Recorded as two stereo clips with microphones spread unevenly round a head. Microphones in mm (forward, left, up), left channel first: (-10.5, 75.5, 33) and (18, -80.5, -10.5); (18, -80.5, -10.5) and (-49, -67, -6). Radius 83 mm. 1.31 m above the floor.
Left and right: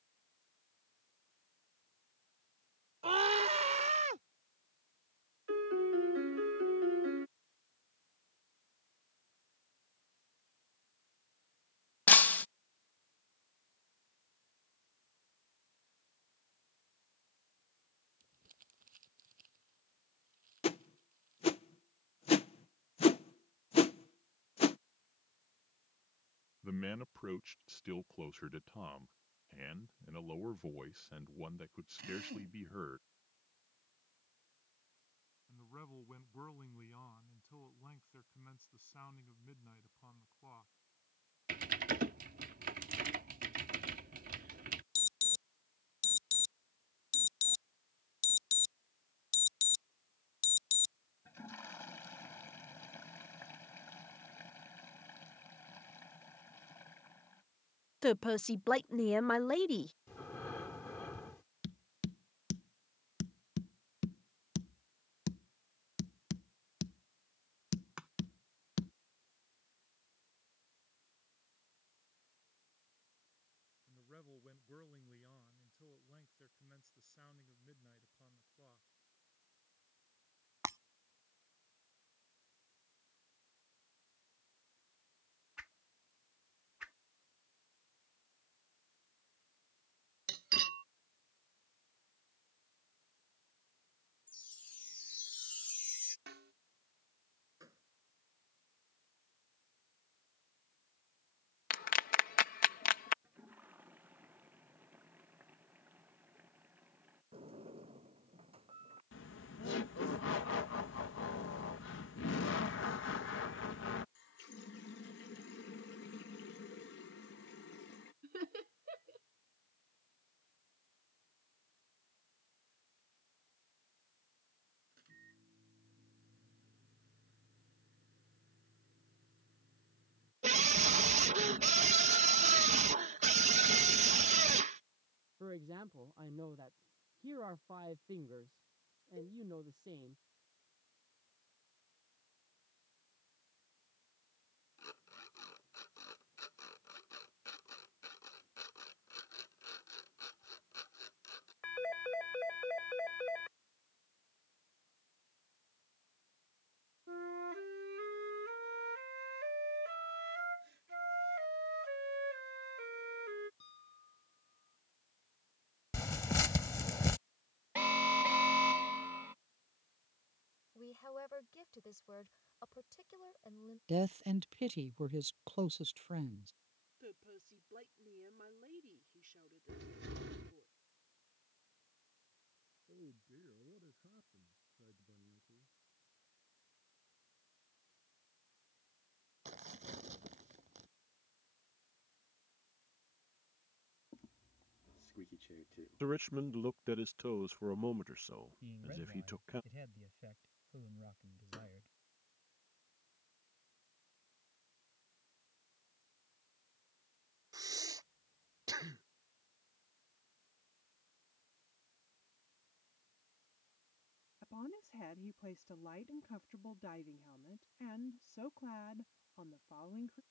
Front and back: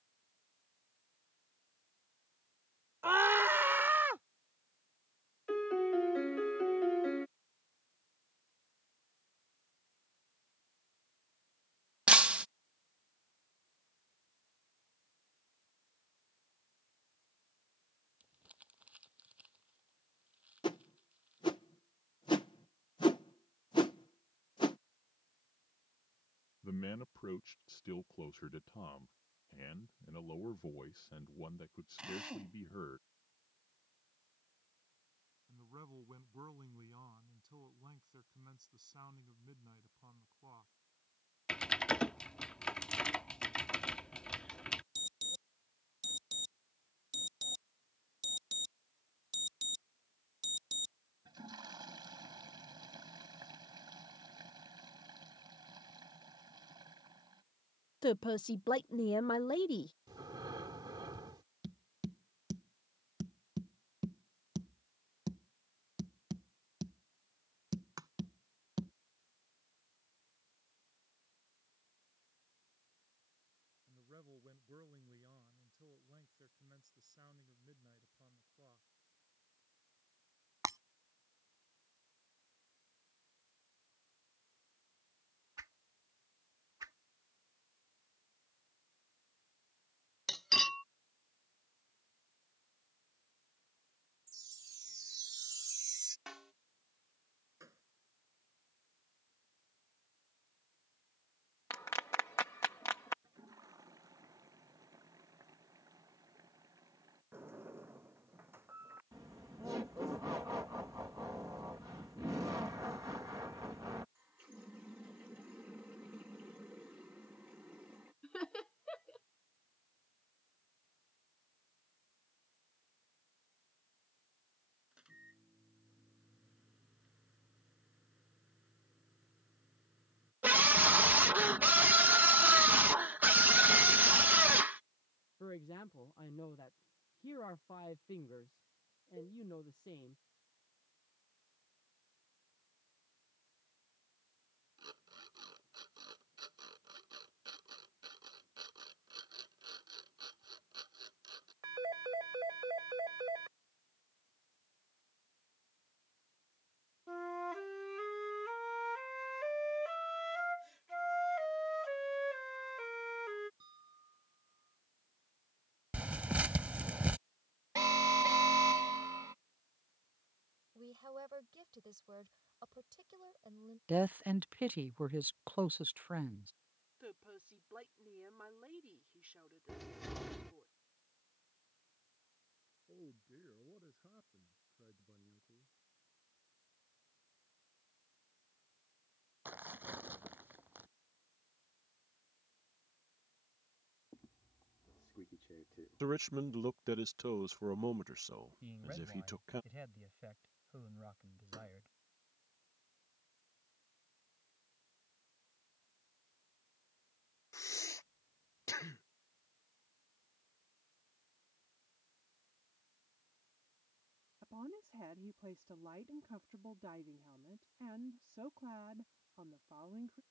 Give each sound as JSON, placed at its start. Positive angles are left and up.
{"t": 3.0, "sound": "a scream", "azimuth_deg": -135}
{"t": 5.5, "sound": "a piano", "azimuth_deg": -90}
{"t": 12.1, "sound": "breaking glass", "azimuth_deg": 125}
{"t": 18.2, "sound": "crumpling", "azimuth_deg": -120}
{"t": 20.6, "sound": "a whoosh", "azimuth_deg": 45}
{"t": 26.6, "sound": "a man speaking", "azimuth_deg": 0}
{"t": 32.0, "sound": "a drill", "azimuth_deg": -115}
{"t": 35.5, "sound": "a man speaking", "azimuth_deg": 180}
{"t": 41.5, "sound": "typing on a keyboard", "azimuth_deg": -85}
{"t": 45.0, "sound": "an alarm", "azimuth_deg": 105}
{"t": 51.2, "sound": "a toilet flushing", "azimuth_deg": 175}
{"t": 58.0, "sound": "a woman speaking", "azimuth_deg": 10}
{"t": 60.1, "sound": "breathing", "azimuth_deg": 175}
{"t": 61.6, "sound": "tapping", "azimuth_deg": 115}
{"t": 68.0, "sound": "chopping", "azimuth_deg": -165}
{"t": 73.9, "sound": "a man speaking", "azimuth_deg": -175}
{"t": 80.6, "sound": "breaking glass", "azimuth_deg": -160}
{"t": 85.6, "sound": "a whoosh", "azimuth_deg": -165}
{"t": 90.3, "sound": "cutlery clinking", "azimuth_deg": -100}
{"t": 94.3, "sound": "a chime", "azimuth_deg": 170}
{"t": 96.3, "sound": "a snare drum", "azimuth_deg": -110}
{"t": 97.6, "sound": "a gunshot", "azimuth_deg": -150}
{"t": 101.7, "sound": "a clap", "azimuth_deg": 65}
{"t": 103.2, "sound": "a toilet flushing", "azimuth_deg": -160}
{"t": 107.3, "sound": "a sliding door", "azimuth_deg": -140}
{"t": 109.1, "sound": "laughter", "azimuth_deg": 100}
{"t": 114.2, "sound": "a running tap", "azimuth_deg": 90}
{"t": 118.2, "sound": "laughter", "azimuth_deg": -85}
{"t": 124.9, "sound": "a microwave", "azimuth_deg": -115}
{"t": 130.4, "sound": "a scream", "azimuth_deg": -125}
{"t": 135.4, "sound": "a man speaking", "azimuth_deg": -20}
{"t": 139.2, "sound": "a cowbell", "azimuth_deg": 70}
{"t": 144.8, "sound": "an alarm clock", "azimuth_deg": 170}
{"t": 151.6, "sound": "a phone ringing", "azimuth_deg": 180}
{"t": 157.1, "sound": "a flute", "azimuth_deg": -105}
{"t": 163.6, "sound": "a piano", "azimuth_deg": 155}
{"t": 165.9, "sound": "tearing paper", "azimuth_deg": 125}
{"t": 167.8, "sound": "an alarm", "azimuth_deg": -155}
{"t": 170.8, "sound": "a woman speaking", "azimuth_deg": 170}
{"t": 173.9, "sound": "a woman speaking", "azimuth_deg": -125}
{"t": 177.0, "sound": "a woman speaking", "azimuth_deg": -125}
{"t": 179.7, "sound": "a cupboard door", "azimuth_deg": -105}
{"t": 182.9, "sound": "a man speaking", "azimuth_deg": -110}
{"t": 189.4, "sound": "tearing paper", "azimuth_deg": -130}
{"t": 194.1, "sound": "a squeak", "azimuth_deg": 55}
{"t": 196.0, "sound": "a man speaking", "azimuth_deg": -160}
{"t": 198.6, "sound": "a man speaking", "azimuth_deg": -125}
{"t": 201.5, "sound": "a microwave", "azimuth_deg": -170}
{"t": 207.5, "sound": "breathing", "azimuth_deg": -30}
{"t": 214.4, "sound": "a woman speaking", "azimuth_deg": 150}